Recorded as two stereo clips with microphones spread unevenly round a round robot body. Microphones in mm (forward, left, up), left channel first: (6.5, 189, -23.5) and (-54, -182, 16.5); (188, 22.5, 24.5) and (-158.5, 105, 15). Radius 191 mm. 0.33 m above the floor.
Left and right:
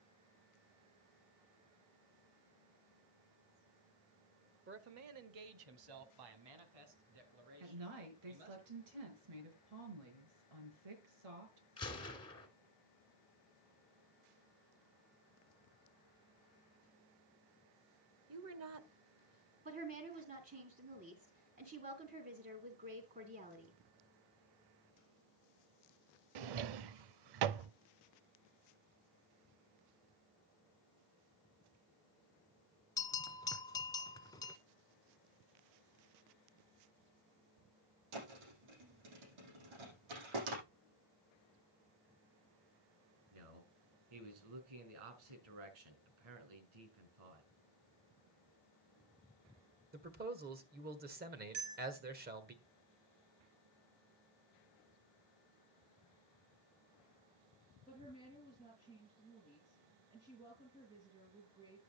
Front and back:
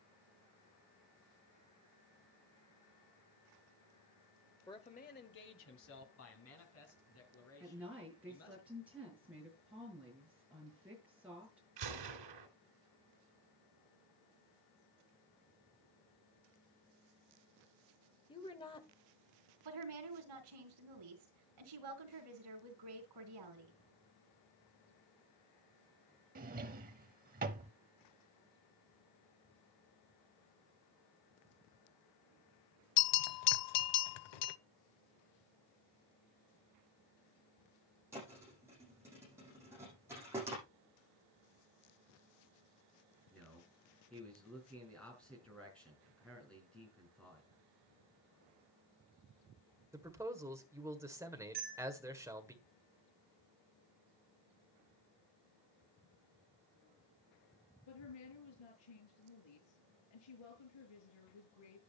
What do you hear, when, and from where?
4.7 s a man speaking: 75° right, 0.9 m; by 8.6 s 65° right, 5 m
7.6 s a woman speaking: 105° right, 6.5 m
11.8 s a gunshot: 155° left, 3 m
18.3 s a woman speaking: 80° right, 1.1 m
19.6 s a woman speaking: 165° right, 3 m
26.4 s a drawer: 125° right, 0.6 m
33.0 s a bell: straight ahead, 0.7 m
38.1 s a thud: 110° right, 8 m
43.3 s a man speaking: 100° right, 5 m
49.9 s a man speaking: 130° right, 1.5 m
51.5 s a bell: 125° right, 6 m
57.9 s a woman speaking: 20° right, 6.5 m